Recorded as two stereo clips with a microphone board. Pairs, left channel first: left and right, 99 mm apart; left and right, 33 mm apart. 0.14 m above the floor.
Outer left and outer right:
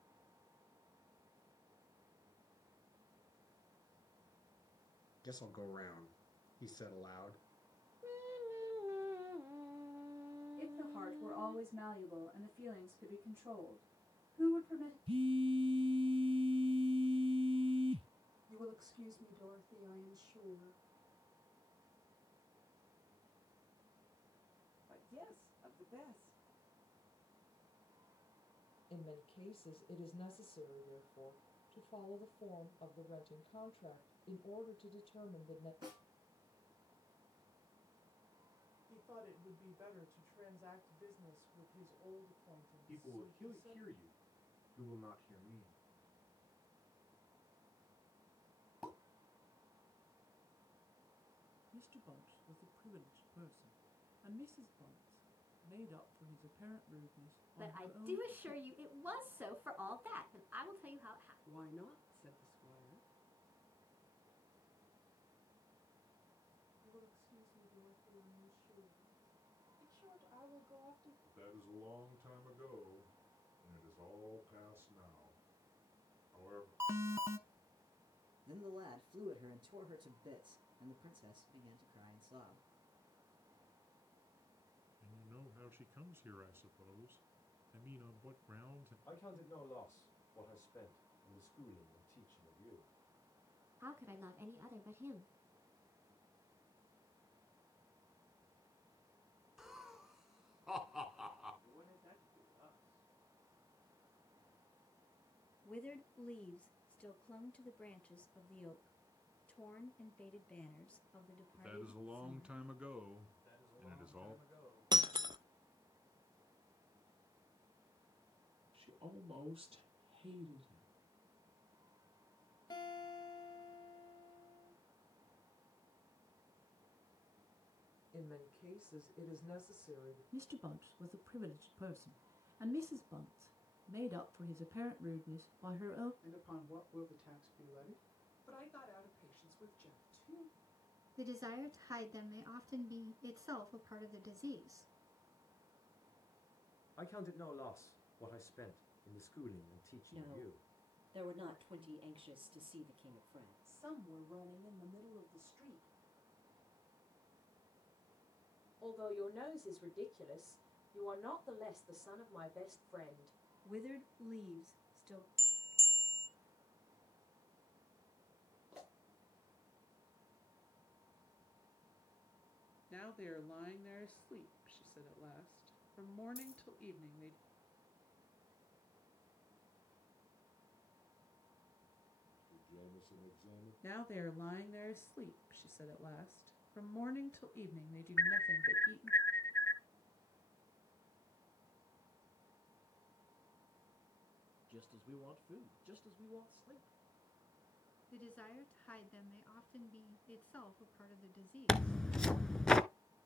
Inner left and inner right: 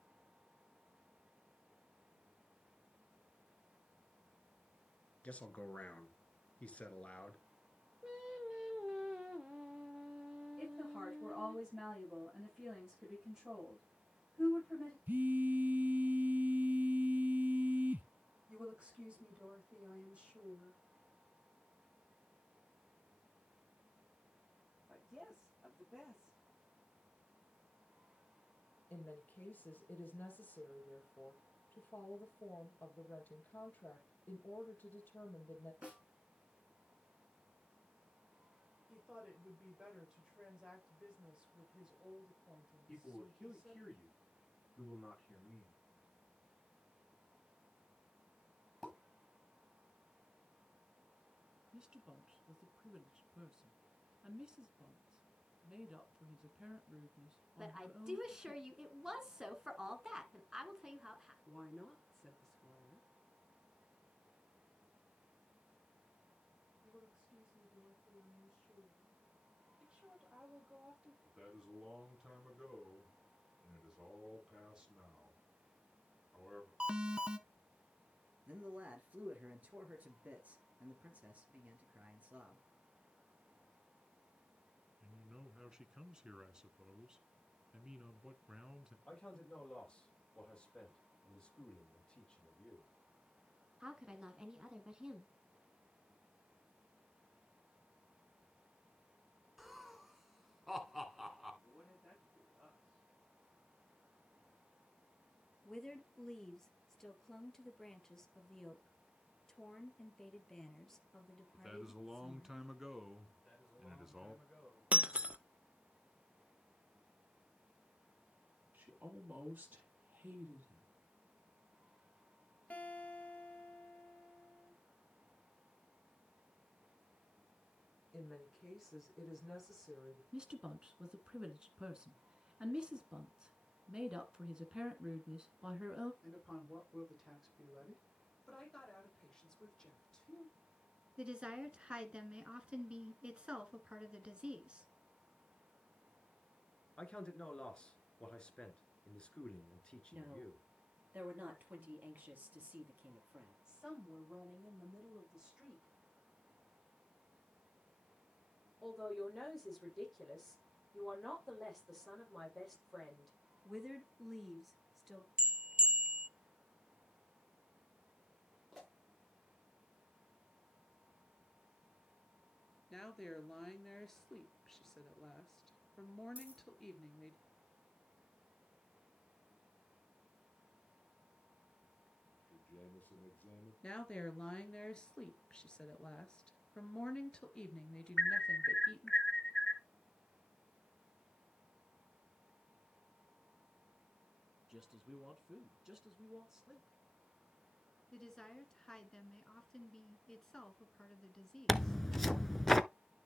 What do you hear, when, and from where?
5.2 s a man speaking: 40° left (ahead or behind), 1.8 m
8.0 s singing: 25° right (ahead or behind), 1.4 m
10.6 s a woman speaking: 20° right (ahead or behind), 8.5 m
15.1 s a phone buzzing: 60° right (ahead or behind), 0.6 m
18.5 s a woman speaking: 35° right (ahead or behind), 7 m
24.9 s a woman speaking: 20° right (ahead or behind), 9 m
28.9 s a woman speaking: 60° left (ahead or behind), 3 m
35.8 s a snare drum: 45° right (ahead or behind), 6.5 m
38.9 s a woman speaking: 25° right (ahead or behind), 5 m
42.9 s a man speaking: 5° right (ahead or behind), 8 m
48.8 s a pop: centre (ahead or behind), 10 m
51.7 s a woman speaking: 25° right (ahead or behind), 1.4 m
57.6 s a woman speaking: 20° right (ahead or behind), 1.9 m
61.5 s a woman speaking: 5° left (ahead or behind), 1.8 m
66.8 s a woman speaking: 25° right (ahead or behind), 6.5 m
69.8 s a woman speaking: 35° right (ahead or behind), 5.5 m
71.2 s a man speaking: 20° right (ahead or behind), 6.5 m
76.8 s an alarm: 25° right (ahead or behind), 0.8 m
78.5 s a man speaking: 50° right (ahead or behind), 2 m
85.0 s a man speaking: 25° right (ahead or behind), 1.1 m
89.1 s a man speaking: 15° left (ahead or behind), 4.5 m
93.8 s a woman speaking: 25° right (ahead or behind), 1.1 m
99.6 s laughter: 5° right (ahead or behind), 1.8 m
101.6 s a man speaking: 20° right (ahead or behind), 8 m
105.7 s a woman speaking: 10° left (ahead or behind), 2 m
111.5 s a man speaking: 10° right (ahead or behind), 1.1 m
113.3 s a man speaking: 30° right (ahead or behind), 9.5 m
114.9 s breaking glass: 45° right (ahead or behind), 0.7 m
118.7 s a woman speaking: 60° right (ahead or behind), 3 m
122.7 s a guitar: 40° left (ahead or behind), 3.5 m
128.1 s a woman speaking: 10° right (ahead or behind), 8 m
130.3 s a woman speaking: 25° right (ahead or behind), 1.5 m
136.2 s a man speaking: 10° right (ahead or behind), 5.5 m
138.5 s a woman speaking: 15° left (ahead or behind), 5.5 m
141.2 s a woman speaking: 35° right (ahead or behind), 1.7 m
147.0 s a man speaking: 30° left (ahead or behind), 2 m
150.1 s a woman speaking: 60° right (ahead or behind), 2.5 m
153.7 s a woman speaking: 25° right (ahead or behind), 7.5 m
158.8 s a man speaking: 5° right (ahead or behind), 5 m
163.7 s a woman speaking: 5° right (ahead or behind), 2 m
165.4 s a bell: 25° right (ahead or behind), 0.7 m
168.7 s a pop: 5° right (ahead or behind), 7 m
172.9 s a woman speaking: 10° left (ahead or behind), 2 m
176.3 s a dropped coin: 65° right (ahead or behind), 3.5 m
182.3 s a man speaking: 55° left (ahead or behind), 2.5 m
183.8 s a woman speaking: 25° left (ahead or behind), 1.9 m
188.2 s an alarm: 20° left (ahead or behind), 1.1 m
194.7 s a man speaking: 15° right (ahead or behind), 1.3 m
198.1 s a woman speaking: 15° left (ahead or behind), 1.5 m
201.7 s tearing paper: 5° left (ahead or behind), 0.6 m